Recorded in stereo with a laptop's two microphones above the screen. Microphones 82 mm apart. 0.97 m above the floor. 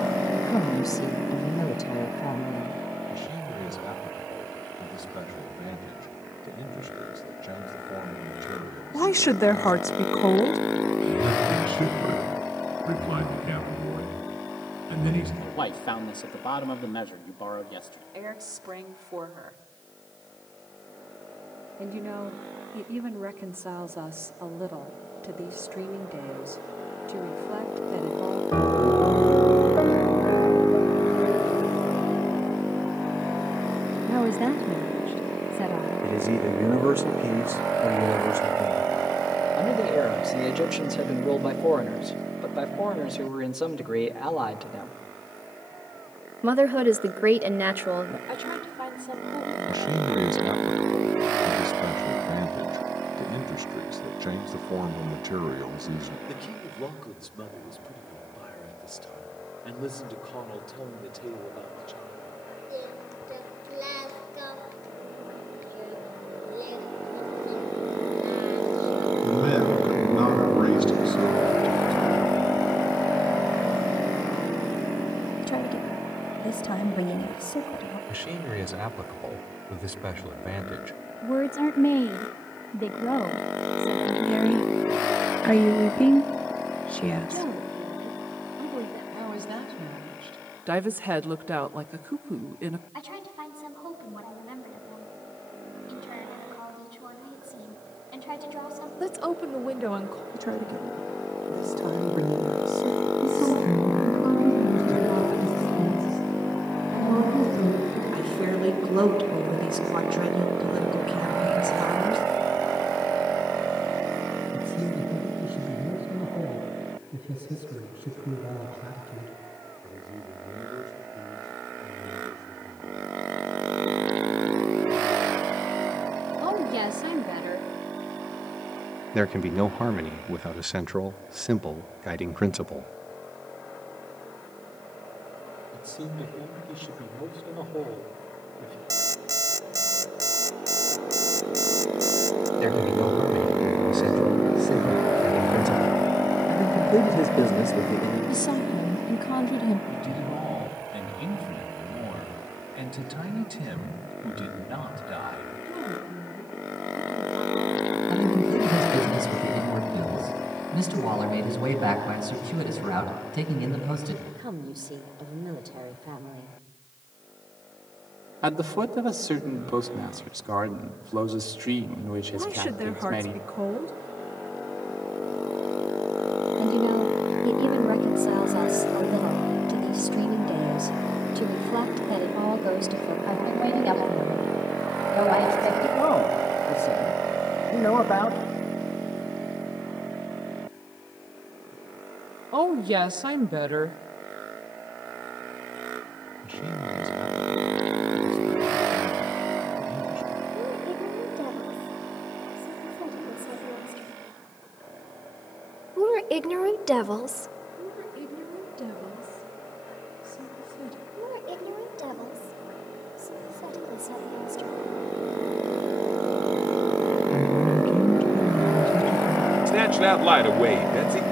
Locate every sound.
0.3 s a woman speaking: 45° left (ahead or behind), 0.9 m
3.1 s a man speaking: 50° right (ahead or behind), 4 m
8.9 s a woman speaking: 40° left (ahead or behind), 0.5 m
11.0 s a man speaking: 75° right (ahead or behind), 8.5 m
15.4 s a man speaking: 70° left (ahead or behind), 0.9 m
18.1 s a woman speaking: 55° right (ahead or behind), 2 m
21.8 s a woman speaking: 30° right (ahead or behind), 1.4 m
28.5 s a piano: 45° left (ahead or behind), 1.4 m
34.1 s a woman speaking: 15° right (ahead or behind), 0.8 m
36.0 s a man speaking: 25° right (ahead or behind), 1.3 m
39.6 s a man speaking: 5° right (ahead or behind), 1.7 m
46.4 s a woman speaking: 25° right (ahead or behind), 0.7 m
48.3 s a woman speaking: 75° right (ahead or behind), 2.5 m
49.7 s a man speaking: 55° right (ahead or behind), 0.8 m
56.3 s a man speaking: 10° left (ahead or behind), 1.7 m
62.7 s singing: 40° right (ahead or behind), 3 m
69.2 s a man speaking: 85° right, 9.5 m
75.4 s a woman speaking: 75° left (ahead or behind), 1.5 m
78.1 s a man speaking: 25° right (ahead or behind), 1.9 m
81.2 s a woman speaking: 25° left (ahead or behind), 0.6 m
84.3 s a woman speaking: 15° left (ahead or behind), 0.9 m
87.3 s a woman speaking: 55° right (ahead or behind), 2 m
89.1 s a woman speaking: 85° right, 5.5 m
90.7 s a woman speaking: 20° right (ahead or behind), 0.6 m
92.9 s a woman speaking: 65° right (ahead or behind), 8.5 m
99.0 s a woman speaking: centre (ahead or behind), 0.7 m
100.3 s a woman speaking: 50° right (ahead or behind), 2 m
103.2 s a woman speaking: 35° right (ahead or behind), 10 m
108.1 s a woman speaking: 85° right, 9 m
114.5 s a man speaking: 30° right (ahead or behind), 6 m
119.8 s a man speaking: 55° right (ahead or behind), 3.5 m
126.4 s a woman speaking: 65° right (ahead or behind), 1.5 m
129.1 s a man speaking: 5° right (ahead or behind), 0.5 m
135.7 s a man speaking: 20° right (ahead or behind), 2 m
138.9 s an alarm clock: 45° right (ahead or behind), 0.8 m
142.6 s a man speaking: 70° right (ahead or behind), 4 m
146.5 s a man speaking: 35° left (ahead or behind), 1.4 m
148.3 s a woman speaking: 60° left (ahead or behind), 0.9 m
149.9 s a man speaking: 80° right, 6 m
155.6 s a woman speaking: 70° right (ahead or behind), 8.5 m
158.1 s a man speaking: 60° right (ahead or behind), 7.5 m
164.2 s a woman speaking: 60° right (ahead or behind), 2 m
168.4 s a man speaking: 50° right (ahead or behind), 1.9 m
172.3 s a woman speaking: 25° right (ahead or behind), 0.8 m
176.6 s a woman speaking: 70° right (ahead or behind), 1.8 m
183.3 s a woman speaking: 30° right (ahead or behind), 6 m
186.0 s a man speaking: 30° left (ahead or behind), 1.4 m
192.5 s a woman speaking: 65° right (ahead or behind), 0.9 m
196.4 s a man speaking: 20° right (ahead or behind), 3.5 m
200.5 s a woman speaking: 80° right, 4 m
206.0 s a woman speaking: 5° right (ahead or behind), 1.2 m
207.8 s a woman speaking: 90° right, 9 m
211.2 s a woman speaking: 55° right (ahead or behind), 4.5 m
217.3 s a woman speaking: 15° left (ahead or behind), 0.6 m
219.7 s a man speaking: 15° right (ahead or behind), 1.4 m